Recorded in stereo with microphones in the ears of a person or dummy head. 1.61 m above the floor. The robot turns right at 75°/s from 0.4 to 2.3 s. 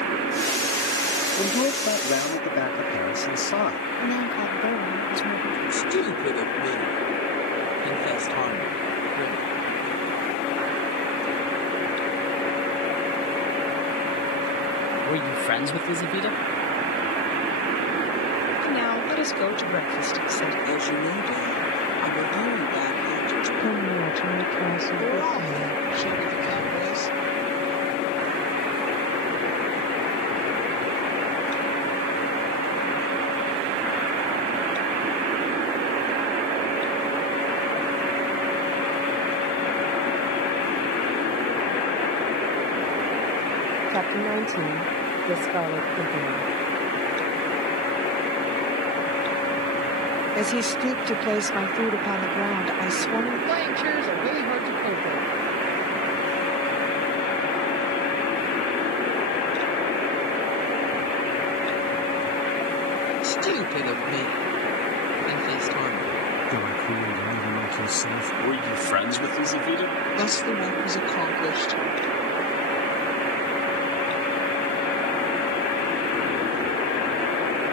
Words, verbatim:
When George got round at the back of Paris and saw it, a man called Berwin was murdered. Stupid of me, confessed Harmon, grinning. Were you friends with Lizaveta? Now, let us go to breakfast, said he. As you know, Dad, I'm a very bad agent. Come here to my castle with me, shouted the cowboys. Chapter nineteen, The Scarlet Pimpernel. As he stooped to place my food upon the ground, I swung. Flying chairs are really hard to cope with. Stupid of me, confessed Harmon. Dark fool, never like yourself. Were you friends with Lizaveta? Thus the work was accomplished.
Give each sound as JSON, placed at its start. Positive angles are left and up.
{"t": 1.4, "sound": "a man speaking", "azimuth_deg": 10}
{"t": 4.0, "sound": "a woman speaking", "side_deg": 85}
{"t": 5.7, "sound": "a woman speaking", "side_deg": 55}
{"t": 15.1, "sound": "a man speaking", "side_deg": 45}
{"t": 18.6, "sound": "a woman speaking", "side_deg": 60}
{"t": 20.7, "sound": "a woman speaking", "side_deg": 80}
{"t": 23.6, "sound": "a woman speaking", "side_deg": 40}
{"t": 25.0, "sound": "a woman speaking", "side_deg": 35}
{"t": 43.9, "sound": "a woman speaking", "side_deg": -15}
{"t": 50.4, "sound": "a woman speaking", "side_deg": 0}
{"t": 53.5, "sound": "a woman speaking", "side_deg": -40}
{"t": 63.2, "sound": "a woman speaking", "side_deg": 50}
{"t": 66.5, "sound": "a man speaking", "side_deg": 55}
{"t": 68.4, "sound": "a man speaking", "side_deg": 80}
{"t": 70.2, "sound": "a woman speaking", "side_deg": 25}